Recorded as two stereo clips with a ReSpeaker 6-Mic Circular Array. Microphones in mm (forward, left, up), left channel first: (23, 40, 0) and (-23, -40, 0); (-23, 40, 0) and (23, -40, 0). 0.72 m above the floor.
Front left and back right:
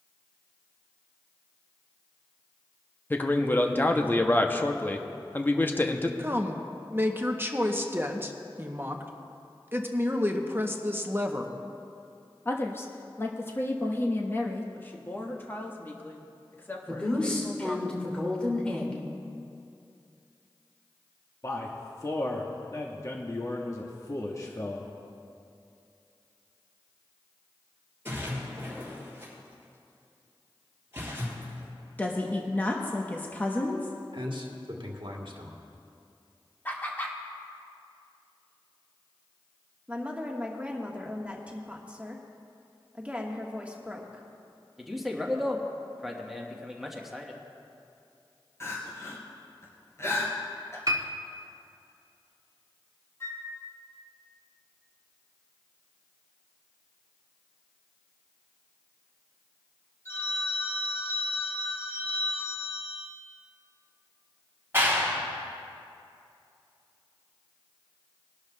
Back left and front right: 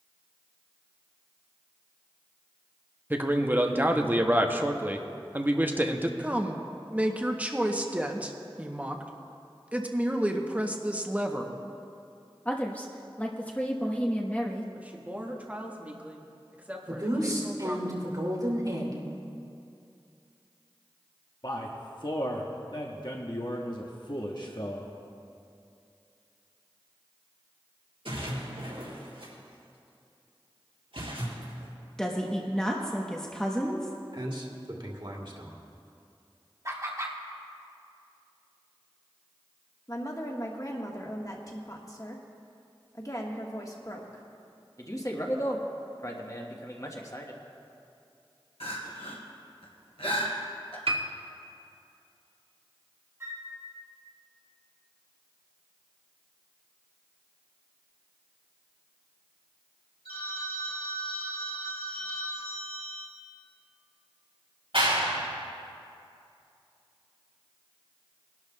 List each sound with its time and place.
3.1 s a man speaking: straight ahead, 0.8 m
6.2 s a woman speaking: 115° right, 0.8 m
12.4 s a woman speaking: 65° left, 1.1 m
14.7 s a woman speaking: 5° left, 1.4 m
16.9 s a woman speaking: 15° right, 3 m
21.4 s a man speaking: 105° left, 1.0 m
28.1 s a splash: 55° right, 4 m
32.0 s a woman speaking: 50° left, 0.9 m
34.1 s a man speaking: 95° right, 1.6 m
36.6 s laughter: 10° right, 1.8 m
39.9 s a woman speaking: 165° left, 1.5 m
44.8 s a man speaking: 155° left, 1.3 m
48.6 s crying: 120° left, 2.5 m
50.9 s a piano: 70° right, 0.8 m
53.2 s a flute: straight ahead, 2.0 m
60.0 s a phone ringing: 120° left, 1.8 m
64.7 s a clap: 55° right, 3.5 m